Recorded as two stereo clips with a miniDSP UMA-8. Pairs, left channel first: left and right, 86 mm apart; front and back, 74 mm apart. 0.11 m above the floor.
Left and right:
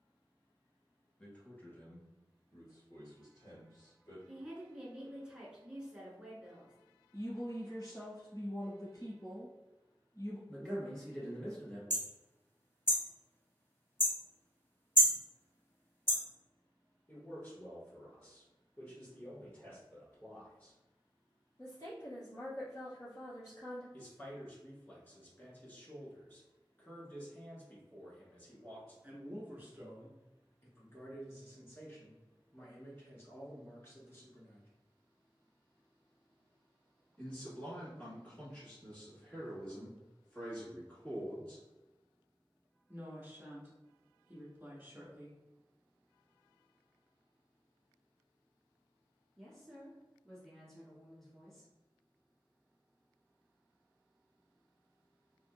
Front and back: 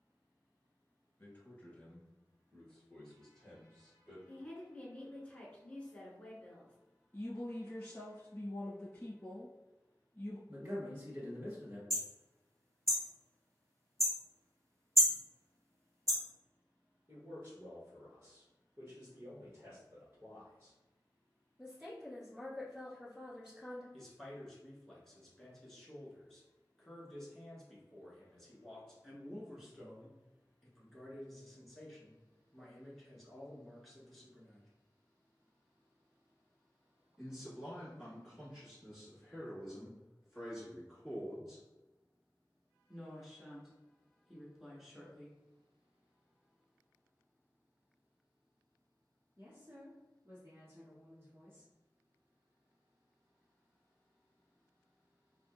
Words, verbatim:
They tortured him. Ruth's voice was tense, but... He handed me a neatly typed new set of waybills. You believe yourself to be one of the people. You... Montgomery seated in the midst of them. It works well for us, which is the only test that applies. Mistaken as Margaret felt her father's conduct... His fighter's reflexes bent his shoulders, curved his hands before him as he walked. And Wolverstone, if regarded as a sensation, my image has all the marks of the supernatural. In sublime unconsciousness of heroism, Fraser records, "No, I shan't," he replied shortly. "Yes, sir," was the answer in a woman's voice.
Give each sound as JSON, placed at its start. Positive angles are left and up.
{"t": 1.2, "sound": "a man speaking", "azimuth_deg": 25, "distance_m": 1.4}
{"t": 4.3, "sound": "a woman speaking", "azimuth_deg": -25, "distance_m": 1.1}
{"t": 7.1, "sound": "a woman speaking", "azimuth_deg": 60, "distance_m": 2.0}
{"t": 10.5, "sound": "a man speaking", "azimuth_deg": 160, "distance_m": 1.5}
{"t": 11.9, "sound": "hammering", "azimuth_deg": 150, "distance_m": 0.7}
{"t": 17.1, "sound": "a man speaking", "azimuth_deg": 140, "distance_m": 1.4}
{"t": 21.6, "sound": "a woman speaking", "azimuth_deg": 100, "distance_m": 1.7}
{"t": 23.9, "sound": "a man speaking", "azimuth_deg": 75, "distance_m": 1.1}
{"t": 29.0, "sound": "a man speaking", "azimuth_deg": -105, "distance_m": 1.1}
{"t": 30.6, "sound": "a man speaking", "azimuth_deg": 90, "distance_m": 1.2}
{"t": 37.2, "sound": "a man speaking", "azimuth_deg": 105, "distance_m": 1.7}
{"t": 42.9, "sound": "a woman speaking", "azimuth_deg": -95, "distance_m": 1.1}
{"t": 49.4, "sound": "a woman speaking", "azimuth_deg": 175, "distance_m": 1.3}